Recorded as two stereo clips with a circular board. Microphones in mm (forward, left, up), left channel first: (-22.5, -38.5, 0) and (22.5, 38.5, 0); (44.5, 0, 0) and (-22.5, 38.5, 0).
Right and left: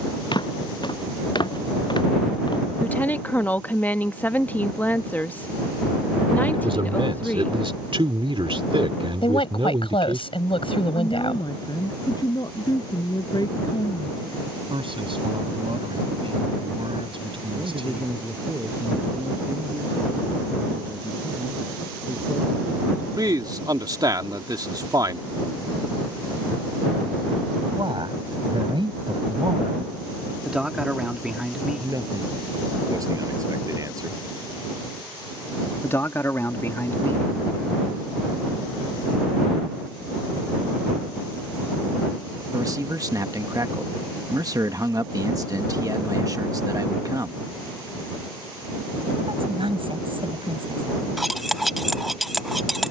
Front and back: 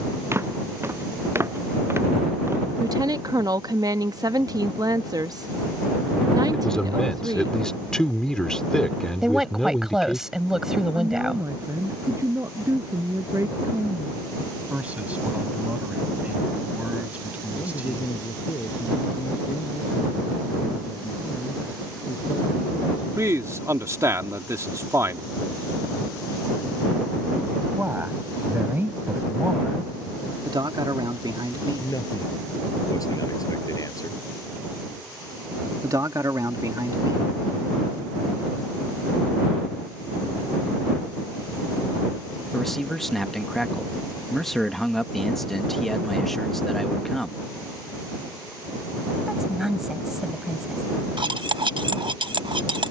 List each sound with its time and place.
0.3 s footsteps: 155° right
2.8 s a woman speaking: 175° left
6.5 s a man speaking: 50° left
9.2 s a woman speaking: 125° right
10.9 s a woman speaking: 160° right
14.7 s a man speaking: 80° left
17.6 s a man speaking: 10° right
23.2 s a man speaking: 100° left
27.8 s a man speaking: 85° left
30.4 s a man speaking: 145° left
31.8 s a man speaking: 10° left
35.8 s a man speaking: 175° right
42.5 s a man speaking: 55° left
49.3 s a woman speaking: 65° left
51.2 s cutlery clinking: 150° left